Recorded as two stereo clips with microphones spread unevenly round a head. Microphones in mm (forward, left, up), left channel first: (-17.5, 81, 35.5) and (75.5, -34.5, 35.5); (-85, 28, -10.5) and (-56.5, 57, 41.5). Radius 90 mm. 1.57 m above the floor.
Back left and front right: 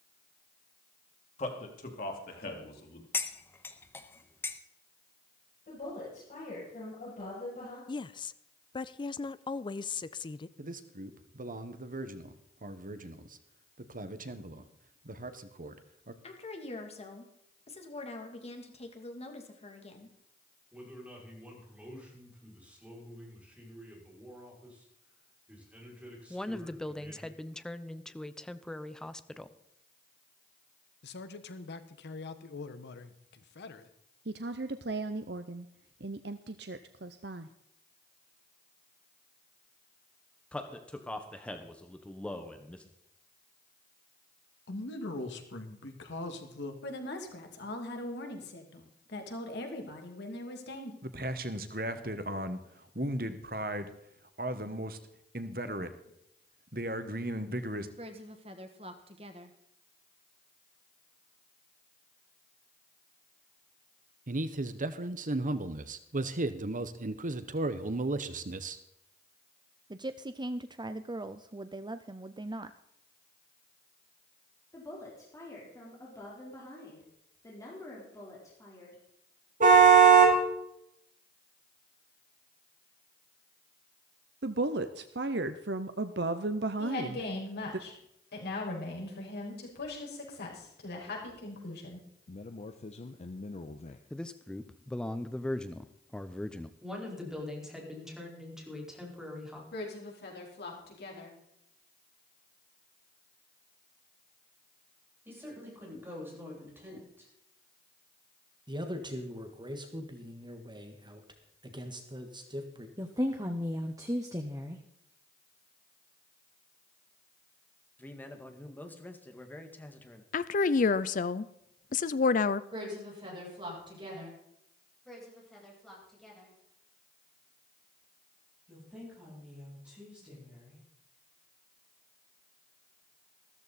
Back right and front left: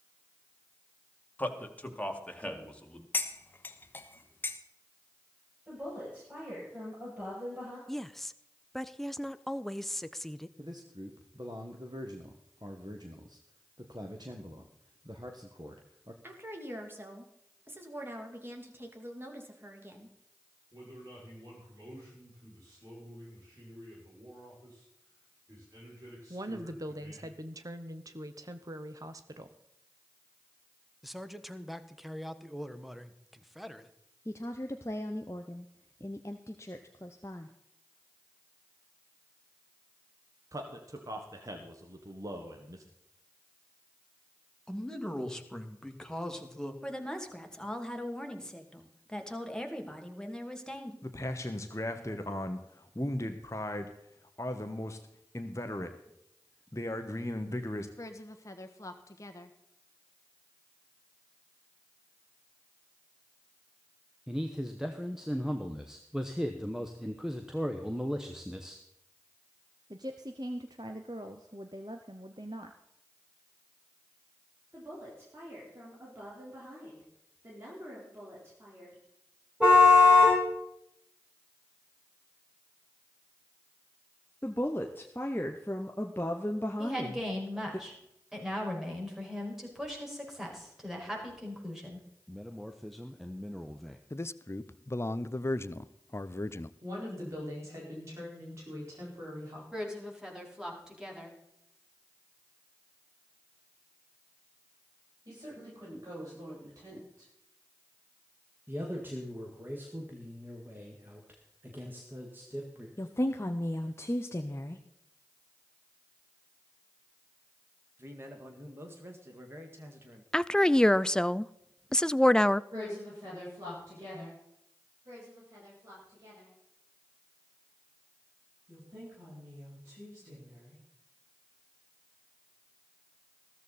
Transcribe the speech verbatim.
cut that took off the head was a little... The bullets fired from above and behind? Yes, but he has not always succeeded. To this group belong the virginal, or virginals, the clavicembalo, the harpsichord, or... After a year or so, Missus Wardour began to take a little notice of her again. Whether or not he won promotion through the slow-moving machinery of the War Office, his energetic... One of the buildings had been turned into a temporary hospital. The sergeant turned back to carry out the order, muttering, "Confederate." He taught her to play on the organ in the empty church close by. Cut that took off the head was a little low and missed. A mineral spring because of the... Where the muskrats all had a warning signal that told everybody when there was danger. The passions grafted on wounded pride are the most inveterate. They are green and vigorous. Birds of a feather flock together. Beneath his deference and humbleness was hid the most inquisitorial maliciousness. The gypsy came to try the girls. Would they love him, would they not? The bullets fired from above and behind. The number of bullets fired. The bullets fired from above and behind. He had gained much. It now remained for him to push his success to the happy conclusion. Metamorphism and mineral vein. To this group belonged the virginal, or virginal. One of the buildings had been turned into a temporary hospital. Birds of a feather flock together. He certainly couldn't go as Lord Lieutenant. The other two were gracefully beating their way out against the stiff breeze. You'll think on me on Tuesday, Mary. Three men upon whom most rested were very taciturn. After a year or so, Missus Wardour... Birds of a feather flock together. Birds of a feather flock together. You'll think on me on Tuesday, Mary.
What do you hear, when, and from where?
1.4 s a man speaking: straight behind, 2 m; by 3.0 s 160° left, 3.5 m
3.1 s cutlery clinking: 65° left, 0.8 m
5.7 s a woman speaking: 90° left, 7.5 m
7.9 s a woman speaking: 75° left, 0.6 m
10.6 s a man speaking: 20° right, 1.4 m
16.2 s a woman speaking: 80° left, 2.5 m
20.7 s a man speaking: 30° left, 6.5 m
26.3 s a woman speaking: 40° left, 0.9 m
31.0 s a man speaking: 125° left, 1.2 m
34.2 s a woman speaking: 85° right, 0.5 m
40.5 s a man speaking: 45° left, 1.4 m
44.7 s a man speaking: 140° left, 2 m
46.8 s a woman speaking: 155° left, 2.5 m
51.0 s a man speaking: 95° right, 1.1 m
58.0 s a woman speaking: 110° right, 1.3 m
64.3 s a man speaking: 15° right, 0.7 m
69.9 s a woman speaking: 10° left, 0.6 m
74.7 s a woman speaking: 60° left, 4 m
79.6 s a car horn: 15° right, 3.5 m
84.4 s a woman speaking: 75° right, 0.6 m
86.8 s a woman speaking: 120° left, 5.5 m
92.3 s a man speaking: 85° left, 0.8 m
94.1 s a man speaking: 145° right, 0.7 m
96.8 s a woman speaking: 35° left, 4.5 m
99.7 s a woman speaking: 120° left, 4.5 m
105.2 s a woman speaking: 25° left, 9.5 m
108.7 s a man speaking: 10° left, 1.5 m
113.0 s a woman speaking: 125° right, 0.8 m
118.0 s a man speaking: 50° left, 2.0 m
120.3 s a woman speaking: 170° left, 0.6 m
122.7 s a woman speaking: 10° left, 8 m
125.0 s a woman speaking: 40° left, 9 m
128.7 s a woman speaking: 30° left, 9.5 m